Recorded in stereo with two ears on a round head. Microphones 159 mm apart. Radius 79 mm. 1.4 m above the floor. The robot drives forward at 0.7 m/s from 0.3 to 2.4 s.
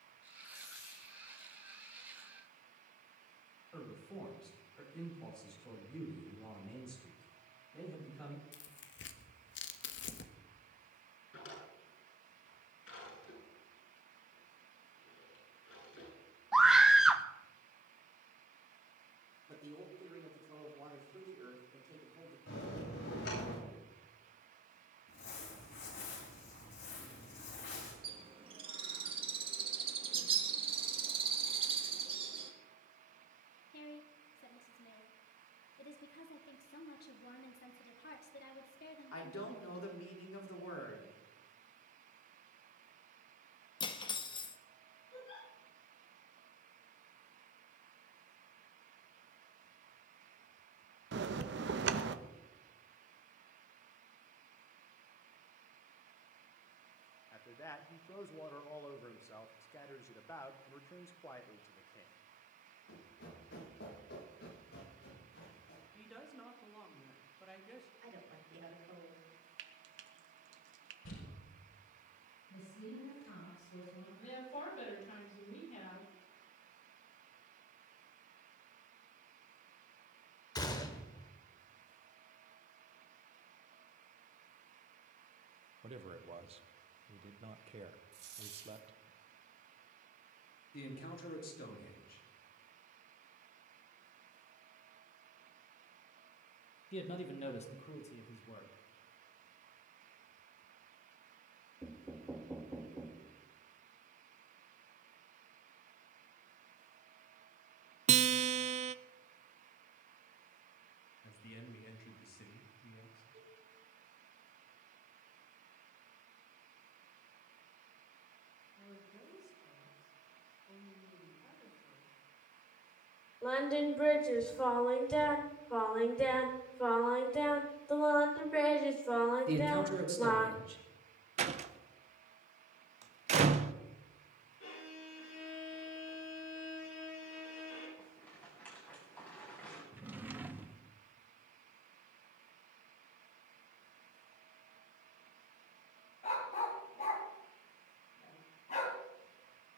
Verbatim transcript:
Her reforms, her impulses toward beauty along Main Street, they have become But the old theory of the flow of water through the earth had taken hold of Harry, said Missus Miller, it is because I think so much of warm and sensitive hearts that I would spare them. I don't know the meaning of the word. After that, he throws water all over himself, scatters it about, and returns quietly to the king. He does not belong there, but I guess I don't like the uncold. Miss Lena Thomas was one of They have far better times than we have. Whatever it was, we did not care. We slept. The encounter at Stonehenge. He had not even noticed the cruelty of his work. As the enemy entered the city, he asked. London Bridge is falling down, falling down, falling down. The London Bridge is falling the down. The encounter at Stonehenge.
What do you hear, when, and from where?
0.4 s a dropped coin: 70° left (ahead or behind), 8 m; by 1.2 s 65° left (ahead or behind), 8 m
3.7 s a man speaking: 5° left (ahead or behind), 7.5 m
8.5 s tearing paper: 70° left (ahead or behind), 1.1 m
11.3 s a drawer: 75° left (ahead or behind), 8 m
16.5 s a scream: 5° right (ahead or behind), 1.1 m
19.5 s a man speaking: 20° right (ahead or behind), 3.5 m
22.5 s a bell: 70° left (ahead or behind), 9 m
25.1 s crumpling: 70° left (ahead or behind), 5 m
28.0 s a bird: 30° right (ahead or behind), 2.0 m
33.7 s a woman speaking: 55° left (ahead or behind), 2.5 m
39.1 s a woman speaking: 85° left, 3.5 m
43.8 s cutlery clinking: 25° left (ahead or behind), 1.2 m
45.1 s a giggle: 35° left (ahead or behind), 7.5 m
51.1 s a bell: 65° right (ahead or behind), 0.9 m
57.3 s a man speaking: 15° left (ahead or behind), 1.3 m
62.9 s running footsteps: 70° left (ahead or behind), 10 m; by 65.8 s 65° left (ahead or behind), 12.5 m
65.9 s a woman speaking: centre (ahead or behind), 2.5 m
68.0 s a woman speaking: 65° right (ahead or behind), 4 m
69.6 s frying: 75° right (ahead or behind), 1.3 m
71.0 s crumpling: 80° left, 5.5 m
72.5 s a woman speaking: 80° left, 9 m
74.2 s a woman speaking: 45° left (ahead or behind), 9 m
80.5 s a gunshot: 20° left (ahead or behind), 1.3 m
85.8 s a man speaking: 35° right (ahead or behind), 1.1 m
88.1 s a dropped coin: 60° right (ahead or behind), 6.5 m
90.7 s a man speaking: 55° left (ahead or behind), 3.5 m
96.9 s a man speaking: 40° left (ahead or behind), 1.9 m
101.8 s knocking: 5° right (ahead or behind), 1.2 m
108.1 s a guitar: 40° right (ahead or behind), 0.6 m
111.2 s a man speaking: 55° left (ahead or behind), 2.5 m
113.3 s a cowbell: 45° right (ahead or behind), 6 m
118.8 s a woman speaking: centre (ahead or behind), 7 m
123.4 s singing: 5° left (ahead or behind), 3 m
129.5 s a man speaking: 50° right (ahead or behind), 4.5 m
131.4 s a door slam: 40° right (ahead or behind), 0.7 m
134.6 s a violin: 85° left, 4 m
138.0 s a rattle: 10° left (ahead or behind), 8 m
139.9 s a drawer: 10° right (ahead or behind), 0.6 m
146.2 s a dog barking: 40° left (ahead or behind), 2.5 m